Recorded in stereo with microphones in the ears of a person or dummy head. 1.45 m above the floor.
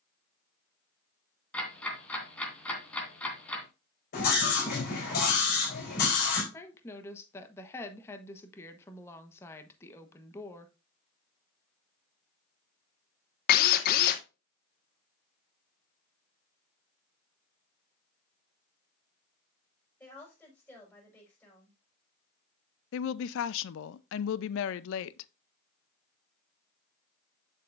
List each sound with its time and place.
1.5 s ticking: 5° left (ahead or behind), 2.5 m
4.1 s a scream: 60° left (ahead or behind), 3.5 m
6.5 s a woman speaking: 10° left (ahead or behind), 1.2 m
13.5 s a drill: 50° left (ahead or behind), 0.9 m
20.0 s a woman speaking: 5° left (ahead or behind), 5 m
22.9 s a woman speaking: 70° left (ahead or behind), 0.6 m